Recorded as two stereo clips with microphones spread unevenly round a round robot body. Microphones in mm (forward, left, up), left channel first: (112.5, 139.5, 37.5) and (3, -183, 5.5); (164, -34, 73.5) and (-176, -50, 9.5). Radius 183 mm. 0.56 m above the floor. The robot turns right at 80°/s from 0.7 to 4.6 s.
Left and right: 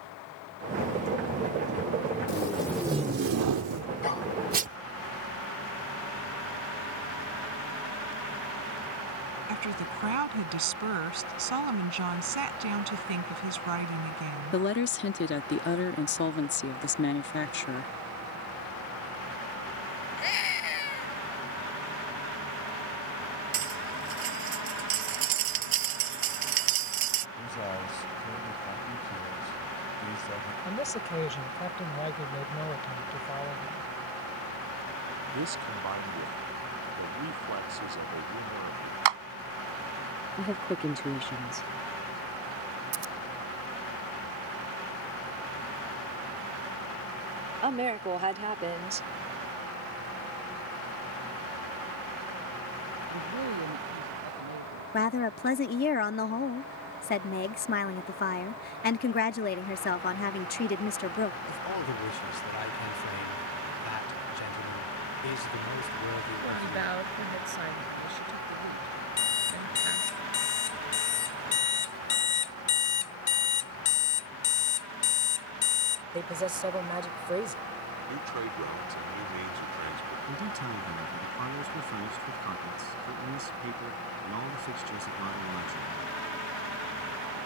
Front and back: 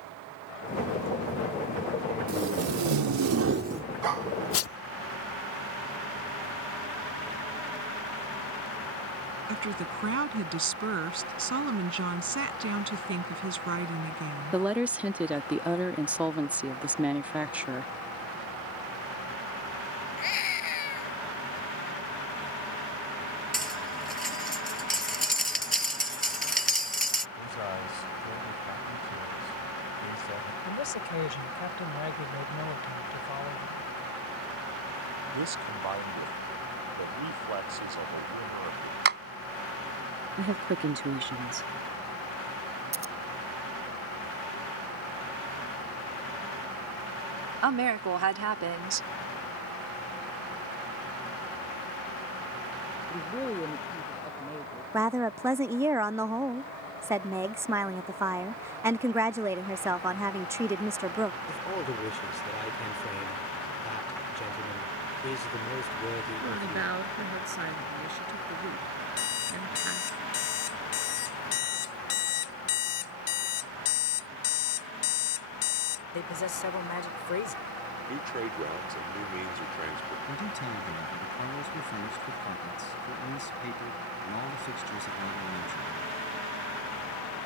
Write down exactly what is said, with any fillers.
After the crowd had dispersed, Solomon John sat down to think of his writing again. The letters hinted at the utter insolvency of this manufacturer. On this occasion, Captain Wragge made no attempt to follow him. This combined with the reflexes of a woman. I have quick intuitions. A miracle had happened. Rather a pleasant year on the whole, said Meg, smiling at the fire, and congratulating herself on having treated Mister Brooke. Of all the wishes that I can frame, that, gentlemen, is the most worthy of you. He bowed her head silently as she took the root and passed it. They possess several magic phrases. New trade routes and new means of transport. We do tell you, however, the parlors were furnished with carpets, curtains, paper, and all the fixtures of modern luxury.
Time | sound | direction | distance
2.3 | tape being pulled | 125° left | ?
4.0 | a dog barking | 140° left | ?
9.5 | a woman speaking | 125° right | ?
14.5 | a woman speaking | 115° left | ?
20.2 | a scream | 45° left | ?
23.5 | cutlery clinking | 85° right | ?
27.4 | a man speaking | straight ahead | ?
30.6 | a woman speaking | straight ahead | ?
35.3 | a man speaking | 160° right | ?
39.0 | a clap | 115° right | ?
40.4 | a woman speaking | 165° left | ?
42.9 | scissors | 110° right | ?
47.6 | a woman speaking | 175° right | ?
53.1 | a woman speaking | 80° right | ?
54.9 | a woman speaking | 125° left | ?
61.5 | a man speaking | 80° left | ?
66.4 | a woman speaking | 125° right | ?
69.2 | an alarm clock | 40° left | ?
76.1 | a man speaking | 35° right | ?
78.1 | a man speaking | 125° right | ?
80.3 | a man speaking | 60° right | ?